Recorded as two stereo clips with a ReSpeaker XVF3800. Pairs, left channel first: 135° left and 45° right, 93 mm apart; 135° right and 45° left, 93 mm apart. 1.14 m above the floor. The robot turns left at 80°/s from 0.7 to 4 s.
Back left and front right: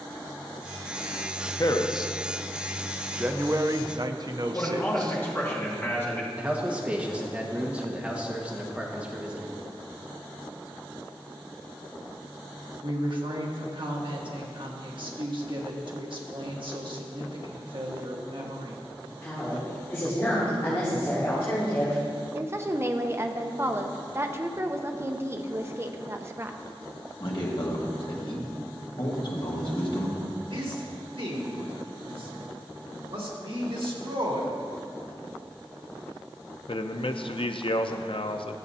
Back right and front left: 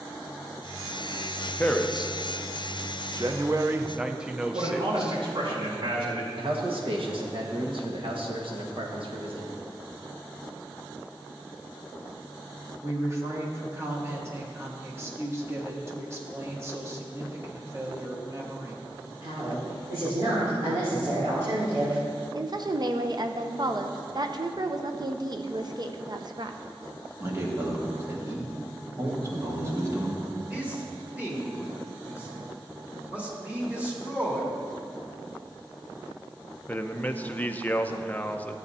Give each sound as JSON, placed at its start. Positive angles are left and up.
{"t": 1.6, "sound": "a man speaking", "azimuth_deg": 160, "distance_m": 0.5}
{"t": 4.5, "sound": "a man speaking", "azimuth_deg": 65, "distance_m": 2.0}
{"t": 6.4, "sound": "a man speaking", "azimuth_deg": 30, "distance_m": 1.4}
{"t": 12.8, "sound": "a woman speaking", "azimuth_deg": -15, "distance_m": 1.4}
{"t": 19.2, "sound": "a woman speaking", "azimuth_deg": 70, "distance_m": 3.0}
{"t": 22.4, "sound": "a woman speaking", "azimuth_deg": 15, "distance_m": 0.6}
{"t": 27.2, "sound": "a man speaking", "azimuth_deg": 100, "distance_m": 1.7}
{"t": 30.5, "sound": "a man speaking", "azimuth_deg": -30, "distance_m": 2.0}
{"t": 36.7, "sound": "a man speaking", "azimuth_deg": 150, "distance_m": 0.5}